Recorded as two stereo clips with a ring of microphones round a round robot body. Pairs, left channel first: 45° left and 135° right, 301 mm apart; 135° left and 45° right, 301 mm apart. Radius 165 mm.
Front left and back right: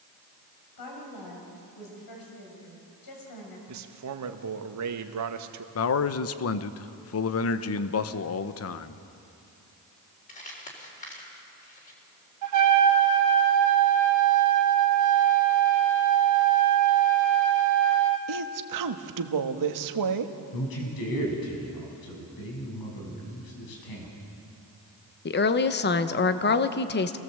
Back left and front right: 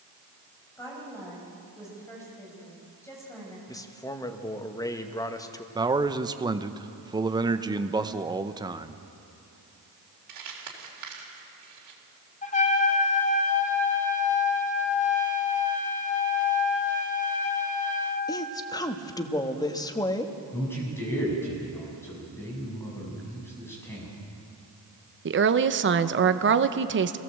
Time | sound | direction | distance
0.8 | a woman speaking | 55° left | 6.5 m
3.7 | a man speaking | 150° right | 1.5 m
5.8 | a man speaking | 30° left | 0.9 m
10.3 | crumpling | 20° right | 4 m
12.4 | a trumpet | 160° right | 1.7 m
18.3 | a woman speaking | 145° right | 1.4 m
20.5 | a man speaking | 55° left | 7 m
25.2 | a woman speaking | 5° right | 1.0 m